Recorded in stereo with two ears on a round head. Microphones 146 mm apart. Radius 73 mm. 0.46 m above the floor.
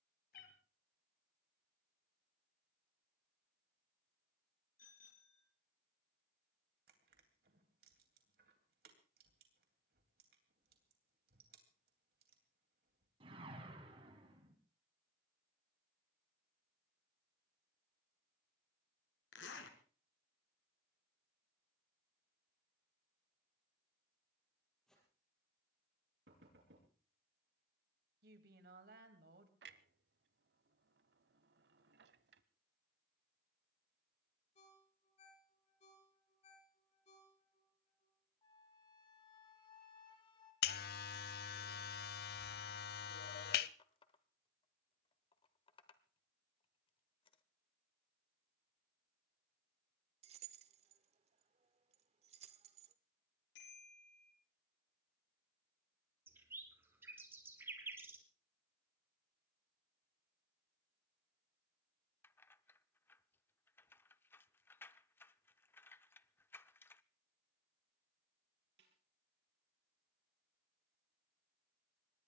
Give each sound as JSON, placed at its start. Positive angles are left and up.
{"t": 0.3, "sound": "a cat meowing", "side_deg": 55, "distance_m": 2.5}
{"t": 4.8, "sound": "a bicycle bell", "side_deg": 60, "distance_m": 5.0}
{"t": 6.9, "sound": "crushing", "side_deg": -65, "distance_m": 3.5}
{"t": 13.2, "sound": "a whoosh", "side_deg": -35, "distance_m": 2.5}
{"t": 19.3, "sound": "a zipper", "side_deg": 85, "distance_m": 2.0}
{"t": 24.9, "sound": "a whoosh", "side_deg": 5, "distance_m": 5.5}
{"t": 26.3, "sound": "knocking", "side_deg": -75, "distance_m": 5.0}
{"t": 28.2, "sound": "a woman speaking", "side_deg": -70, "distance_m": 2.5}
{"t": 29.6, "sound": "a clunk", "side_deg": -80, "distance_m": 0.9}
{"t": 34.5, "sound": "a ringtone", "side_deg": 40, "distance_m": 5.0}
{"t": 38.4, "sound": "a flute", "side_deg": 30, "distance_m": 3.0}
{"t": 40.6, "sound": "a buzzer", "side_deg": 70, "distance_m": 0.6}
{"t": 43.8, "sound": "a running tap", "side_deg": 35, "distance_m": 1.1}
{"t": 50.2, "sound": "keys jangling", "side_deg": -40, "distance_m": 1.0}
{"t": 53.5, "sound": "a bicycle bell", "side_deg": 75, "distance_m": 9.5}
{"t": 56.3, "sound": "a bird", "side_deg": -15, "distance_m": 2.5}
{"t": 62.2, "sound": "keys jangling", "side_deg": 15, "distance_m": 0.5}
{"t": 68.8, "sound": "a snare drum", "side_deg": -75, "distance_m": 5.0}